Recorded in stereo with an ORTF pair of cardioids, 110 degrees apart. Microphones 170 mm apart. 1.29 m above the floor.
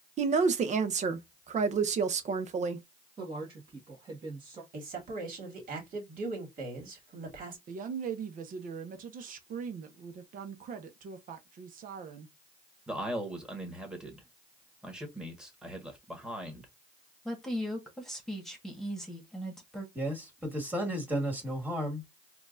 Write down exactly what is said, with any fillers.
He knows the answer, cried Lucille scornfully. The larger people had been so- A separation of the active doing phase from the past. The young lady visitor emitted a scream that would have done credit to a factory siren. The isle was uninhabited. My shipmates I had left behind. Let the yoke of speech be easy in its birth. Yes, but the sun has done us no harm.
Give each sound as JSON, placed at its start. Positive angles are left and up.
{"t": 0.2, "sound": "a woman speaking", "azimuth_deg": -45, "distance_m": 0.8}
{"t": 3.2, "sound": "a woman speaking", "azimuth_deg": -30, "distance_m": 1.4}
{"t": 4.7, "sound": "a man speaking", "azimuth_deg": -55, "distance_m": 2.0}
{"t": 7.7, "sound": "a woman speaking", "azimuth_deg": -55, "distance_m": 0.9}
{"t": 12.9, "sound": "a man speaking", "azimuth_deg": -5, "distance_m": 1.6}
{"t": 17.2, "sound": "a woman speaking", "azimuth_deg": 0, "distance_m": 1.5}
{"t": 19.9, "sound": "a man speaking", "azimuth_deg": -10, "distance_m": 2.0}